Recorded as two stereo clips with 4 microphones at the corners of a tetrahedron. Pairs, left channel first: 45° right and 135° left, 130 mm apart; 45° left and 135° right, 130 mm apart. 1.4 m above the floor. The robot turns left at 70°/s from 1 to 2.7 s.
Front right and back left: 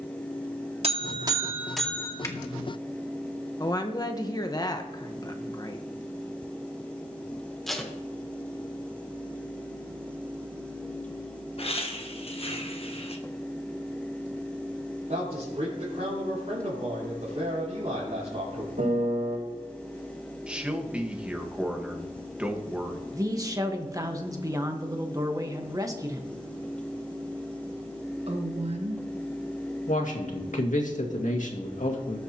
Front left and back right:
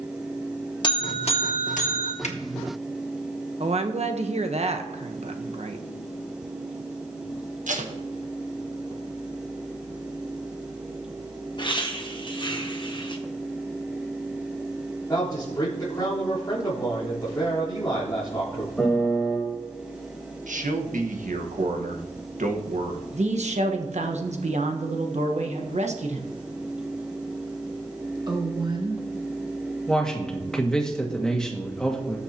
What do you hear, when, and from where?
0.8 s a buzzer: 95° left, 1.9 m; by 2.1 s 15° left, 1.9 m
2.2 s a finger snap: 25° left, 1.1 m; by 2.4 s 15° left, 1.1 m
3.6 s a woman speaking: 105° right, 1.1 m
7.7 s tape being pulled: 135° right, 1.1 m
11.6 s laughter: 5° right, 1.3 m
15.1 s a man speaking: 110° left, 4 m
18.8 s a piano: 130° left, 6.5 m
20.5 s a man speaking: 145° right, 1.5 m
23.1 s a man speaking: 160° right, 1.4 m
28.3 s a woman speaking: 170° left, 1.4 m
29.9 s a man speaking: 40° right, 2 m